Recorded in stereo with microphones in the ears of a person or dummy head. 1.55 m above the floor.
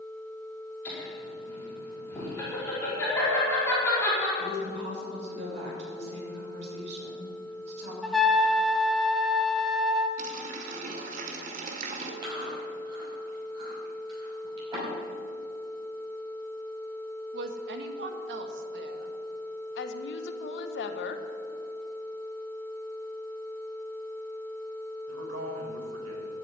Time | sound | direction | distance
0.8 | laughter | 15° left (ahead or behind) | 5 m
4.4 | a woman speaking | 40° right (ahead or behind) | 6.5 m
8.0 | a trumpet | 5° left (ahead or behind) | 1.1 m
10.2 | a running tap | 45° right (ahead or behind) | 1.9 m
12.2 | chewing | 25° right (ahead or behind) | 6 m
17.3 | a woman speaking | 70° right (ahead or behind) | 1.6 m
19.8 | a woman speaking | 80° left | 1.3 m
25.1 | a man speaking | 80° right | 3.5 m